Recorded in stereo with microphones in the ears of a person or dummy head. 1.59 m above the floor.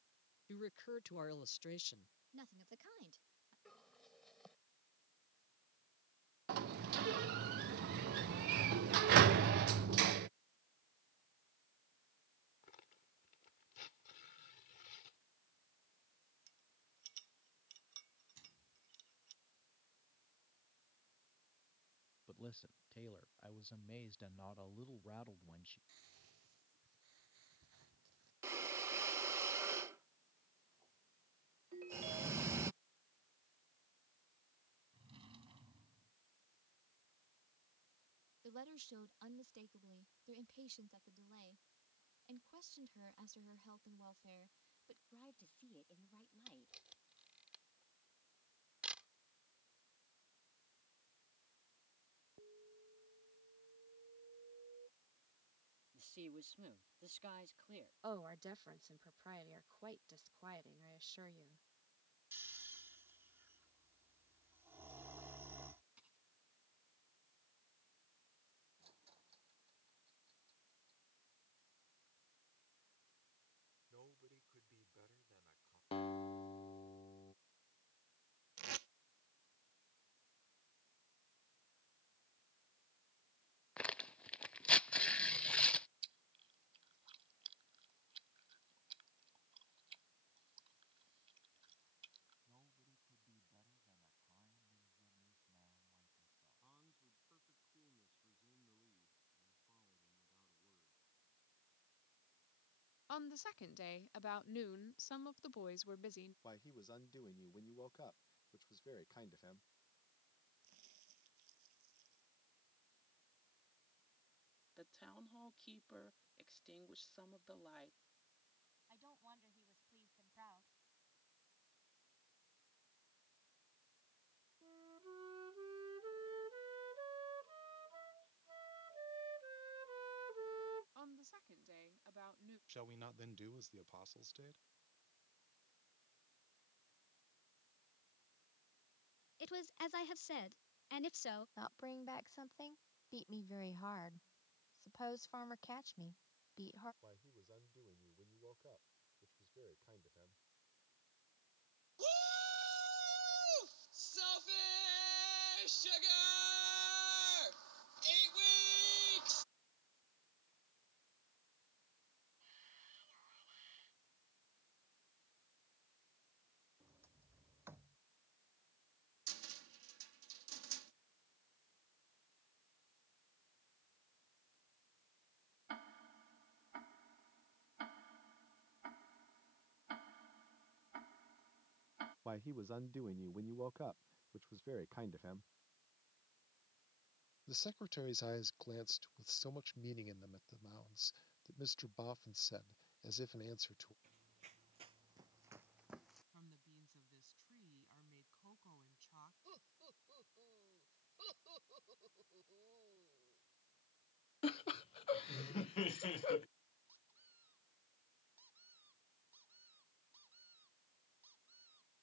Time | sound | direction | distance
0.5 | a man speaking | 65° left (ahead or behind) | ?
2.3 | a woman speaking | 80° right | ?
3.6 | a bird | 5° left (ahead or behind) | ?
6.5 | a sliding door | 50° right (ahead or behind) | ?
12.6 | tearing paper | 25° left (ahead or behind) | ?
16.5 | a rattle | 70° right (ahead or behind) | ?
18.4 | a microwave | 65° right (ahead or behind) | ?
22.3 | a man speaking | 5° left (ahead or behind) | ?
25.9 | whispering | 80° right | ?
28.4 | breathing | 15° right (ahead or behind) | ?
31.7 | a ringtone | 45° right (ahead or behind) | ?
34.9 | a drawer | 30° right (ahead or behind) | ?
38.4 | a woman speaking | 80° right | ?
45.1 | a woman speaking | 10° left (ahead or behind) | ?
46.5 | a camera shutter | 5° right (ahead or behind) | ?
52.4 | an alarm | 85° right | ?
55.9 | a man speaking | 45° right (ahead or behind) | ?
58.0 | a woman speaking | 25° right (ahead or behind) | ?
62.3 | snoring | 15° right (ahead or behind) | ?
66.0 | a dropped coin | 10° right (ahead or behind) | ?
68.8 | a rattle | 30° right (ahead or behind) | ?
73.9 | a man speaking | 65° right (ahead or behind) | ?
75.9 | a guitar | 30° left (ahead or behind) | ?
78.6 | tape being pulled | 90° right | ?
83.8 | tearing paper | 5° left (ahead or behind) | ?
86.0 | chewing | 30° right (ahead or behind) | ?
92.5 | a man speaking | 15° right (ahead or behind) | ?
96.6 | a man speaking | 5° right (ahead or behind) | ?
103.1 | a woman speaking | 65° left (ahead or behind) | ?
106.4 | a man speaking | 20° left (ahead or behind) | ?
110.6 | a crack | 80° right | ?
114.8 | a woman speaking | 5° left (ahead or behind) | ?
118.9 | a woman speaking | 15° right (ahead or behind) | ?
124.6 | a flute | 25° right (ahead or behind) | ?
130.9 | a woman speaking | 70° right (ahead or behind) | ?
132.7 | a man speaking | 40° right (ahead or behind) | ?
139.4 | a woman speaking | 60° left (ahead or behind) | ?
141.6 | a woman speaking | 15° left (ahead or behind) | ?
147.0 | a man speaking | 25° right (ahead or behind) | ?
152.0 | a shout | 80° right | ?
162.4 | a shout | 45° right (ahead or behind) | ?
166.8 | a sliding door | 15° right (ahead or behind) | ?
169.3 | a cupboard door | 70° right (ahead or behind) | ?
175.7 | ticking | 50° right (ahead or behind) | ?
182.2 | a man speaking | 15° right (ahead or behind) | ?
187.5 | a man speaking | 20° left (ahead or behind) | ?
194.0 | running footsteps | 40° right (ahead or behind) | ?
196.3 | a woman speaking | 80° right | ?
199.4 | laughter | 40° right (ahead or behind) | ?
204.4 | laughter | 30° left (ahead or behind) | ?
206.9 | a squeak | 10° right (ahead or behind) | ?